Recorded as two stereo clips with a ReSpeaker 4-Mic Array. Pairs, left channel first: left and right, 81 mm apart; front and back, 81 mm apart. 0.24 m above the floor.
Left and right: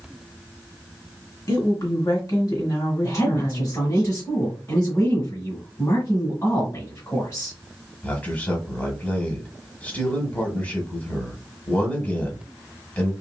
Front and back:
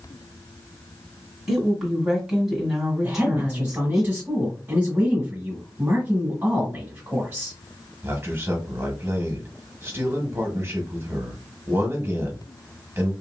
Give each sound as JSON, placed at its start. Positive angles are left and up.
{"t": 1.5, "sound": "a woman speaking", "azimuth_deg": 100, "distance_m": 1.9}
{"t": 3.0, "sound": "a woman speaking", "azimuth_deg": 125, "distance_m": 1.5}
{"t": 8.0, "sound": "a man speaking", "azimuth_deg": 150, "distance_m": 1.2}